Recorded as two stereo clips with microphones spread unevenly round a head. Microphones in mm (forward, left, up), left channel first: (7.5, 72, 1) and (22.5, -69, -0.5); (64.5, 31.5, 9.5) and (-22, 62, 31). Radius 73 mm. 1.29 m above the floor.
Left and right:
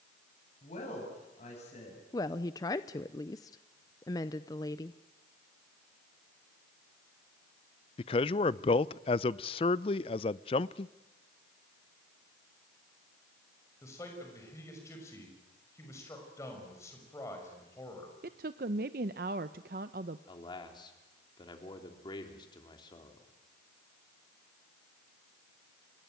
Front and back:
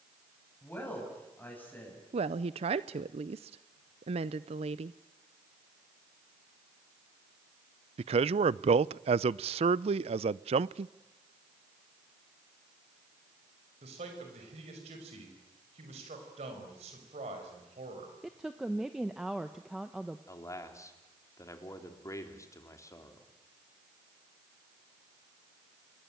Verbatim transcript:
Well, he tried to at least, amended the lady. Because you are built as absurdly as a jumpy. The sight of the hideous gypsy, he was struck dumb with surprise and horror. It took him maybe an hour to count all the... Alas, that I bore the bravest to my sorrow.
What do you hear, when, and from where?
0.6 s a woman speaking: 50° left, 7.5 m
2.1 s a woman speaking: 160° left, 0.6 m
8.0 s a man speaking: 155° left, 0.5 m
13.8 s a man speaking: 170° left, 6 m
18.2 s a woman speaking: 115° right, 0.7 m
20.3 s a man speaking: 35° left, 3.5 m